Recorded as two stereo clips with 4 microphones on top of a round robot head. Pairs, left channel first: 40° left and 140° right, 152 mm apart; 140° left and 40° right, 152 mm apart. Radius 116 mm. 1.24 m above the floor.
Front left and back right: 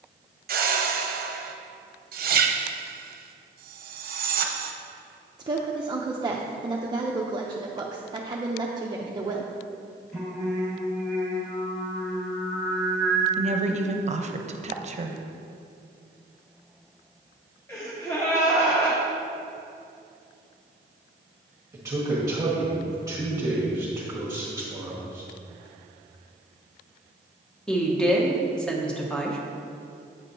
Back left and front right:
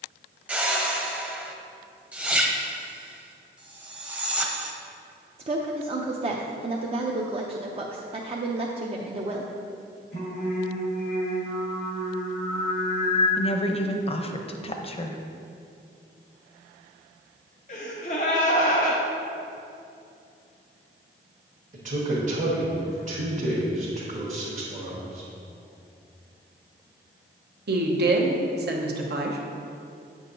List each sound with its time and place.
0.5 s a whoosh: 120° right, 0.7 m
5.4 s a woman speaking: 85° right, 0.6 m
10.1 s singing: 125° left, 2.5 m
13.4 s a woman speaking: 175° right, 0.7 m
17.7 s a gasp: 110° left, 0.6 m
21.7 s a man speaking: 75° right, 1.4 m
27.7 s a woman speaking: 45° right, 1.1 m